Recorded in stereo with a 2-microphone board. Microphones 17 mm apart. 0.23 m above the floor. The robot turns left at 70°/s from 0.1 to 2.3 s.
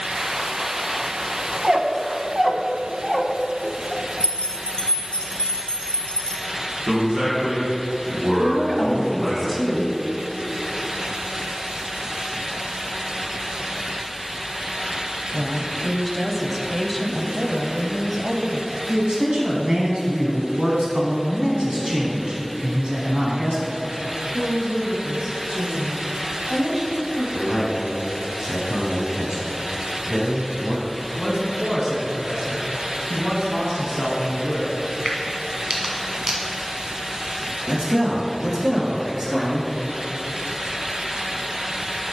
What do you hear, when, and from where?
1.6 s a squeak: 40° right (ahead or behind), 0.8 m; by 4.0 s centre (ahead or behind), 0.8 m
4.2 s keys jangling: 55° left (ahead or behind), 1.2 m
6.9 s a man speaking: 60° right (ahead or behind), 3 m
8.4 s a woman speaking: 20° right (ahead or behind), 1.0 m
15.3 s a woman speaking: 5° right (ahead or behind), 1.0 m
18.9 s a man speaking: 50° right (ahead or behind), 1.7 m
24.3 s a woman speaking: 40° right (ahead or behind), 2 m
27.3 s a man speaking: 30° right (ahead or behind), 1.8 m
31.2 s a man speaking: 50° right (ahead or behind), 2.5 m
35.0 s a crack: 45° right (ahead or behind), 1.7 m
37.7 s a man speaking: 55° right (ahead or behind), 3.5 m